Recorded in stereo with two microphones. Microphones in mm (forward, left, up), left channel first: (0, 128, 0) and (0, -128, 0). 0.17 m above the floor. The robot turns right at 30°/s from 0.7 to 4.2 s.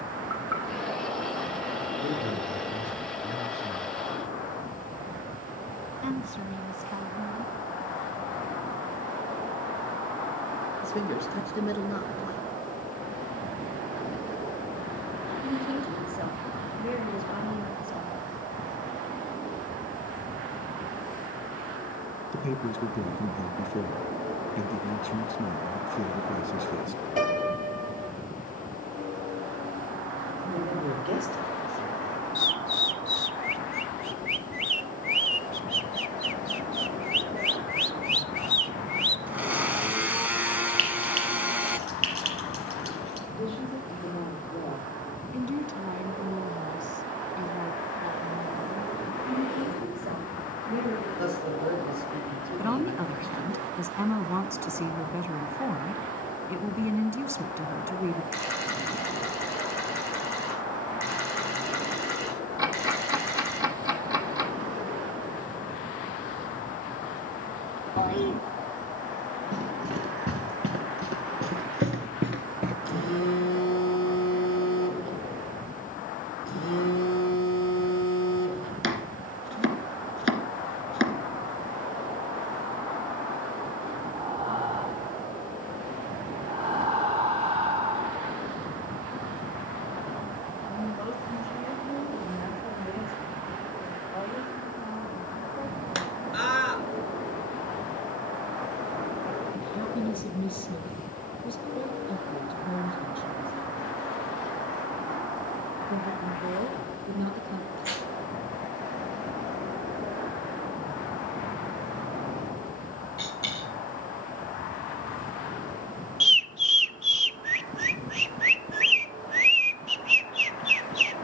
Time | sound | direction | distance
0.3 | knocking | 60° right (ahead or behind) | 3.5 m
2.0 | a man speaking | 55° right | 5 m
6.0 | a woman speaking | 25° right (ahead or behind) | 1.4 m
10.8 | a woman speaking | 10° left (ahead or behind) | 2.5 m
15.4 | a woman speaking | 35° right (ahead or behind) | 6.5 m
22.3 | a man speaking | 30° left (ahead or behind) | 1.4 m
27.2 | a piano | 30° right (ahead or behind) | 1.9 m
30.4 | a man speaking | 65° right (ahead or behind) | 7 m
32.4 | a bird | 30° left (ahead or behind) | 0.6 m
39.3 | a blender | 5° right (ahead or behind) | 1.4 m
40.8 | frying | 60° right (ahead or behind) | 5 m
43.3 | a woman speaking | 20° left (ahead or behind) | 6.5 m
45.3 | a woman speaking | 30° right (ahead or behind) | 1.1 m
49.2 | a woman speaking | 60° right (ahead or behind) | 6 m
51.2 | a man speaking | 60° right (ahead or behind) | 6 m
52.6 | a woman speaking | 10° right (ahead or behind) | 1.2 m
58.3 | a camera shutter | 10° right (ahead or behind) | 9 m
62.6 | ticking | 15° right (ahead or behind) | 1.3 m
68.0 | a toilet flushing | 35° left (ahead or behind) | 0.6 m
69.5 | running footsteps | 65° right (ahead or behind) | 2.5 m
72.8 | a phone buzzing | 55° left (ahead or behind) | 3.5 m
78.8 | chopping | 50° right (ahead or behind) | 2 m
84.0 | breathing | 25° right (ahead or behind) | 0.8 m
90.7 | a woman speaking | 10° left (ahead or behind) | 8.5 m
96.0 | a scream | 50° right (ahead or behind) | 3 m
99.6 | a woman speaking | 20° left (ahead or behind) | 2 m
105.8 | a woman speaking | 75° right (ahead or behind) | 5.5 m
107.8 | tearing paper | 50° right (ahead or behind) | 5 m
113.2 | a dropped coin | 15° left (ahead or behind) | 5 m
116.2 | a bird | 30° right (ahead or behind) | 0.6 m